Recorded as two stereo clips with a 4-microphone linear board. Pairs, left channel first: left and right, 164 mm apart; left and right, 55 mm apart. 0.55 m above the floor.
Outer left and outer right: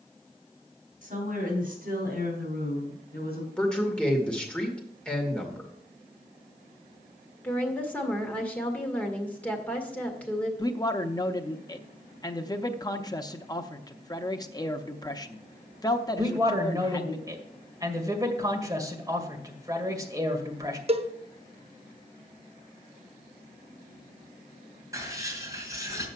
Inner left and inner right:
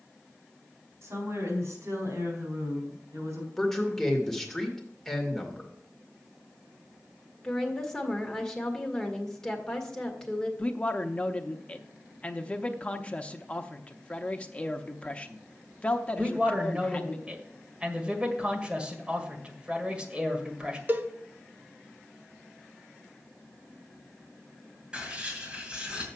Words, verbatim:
Somewhere in the still air of the room, there was a... Bertram gave the street and number. During the summer, I shall be learning step by step to live... Sweetwater noted it, and the vivid contrast it offered to Frederick's air of depression. Felt that Sweetwater noted it, and the vivid contrast it offered to Frederick's air of depression.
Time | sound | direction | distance
1.0 | a woman speaking | 60° right (ahead or behind) | 4 m
3.6 | a man speaking | 5° left (ahead or behind) | 1.9 m
7.4 | a woman speaking | 10° left (ahead or behind) | 1.8 m
10.6 | a man speaking | 25° left (ahead or behind) | 0.6 m
16.2 | a man speaking | 20° right (ahead or behind) | 1.8 m
20.9 | a cowbell | 35° right (ahead or behind) | 0.6 m
24.9 | writing | 20° right (ahead or behind) | 2.5 m